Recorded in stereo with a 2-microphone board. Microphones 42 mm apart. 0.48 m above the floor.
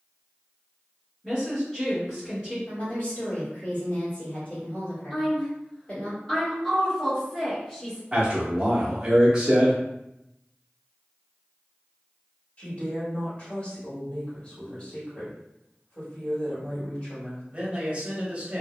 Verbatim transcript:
Missus Jukes continued. Her mother's story of crazy Nancy had taken hold of her. I'm but not. I'm awful sick, she said. After a while, Eric said, She dared not trust the old negress with her secret, for fear that it might reach her mouth. Then they ascended the steps.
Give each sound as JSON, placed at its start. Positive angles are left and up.
{"t": 1.2, "sound": "a woman speaking", "side_deg": 10, "distance_m": 1.5}
{"t": 2.7, "sound": "a woman speaking", "side_deg": 35, "distance_m": 1.2}
{"t": 5.1, "sound": "a woman speaking", "side_deg": 20, "distance_m": 1.5}
{"t": 8.1, "sound": "a man speaking", "side_deg": -20, "distance_m": 0.7}
{"t": 12.6, "sound": "a woman speaking", "side_deg": 30, "distance_m": 1.6}
{"t": 17.5, "sound": "a man speaking", "side_deg": -30, "distance_m": 1.0}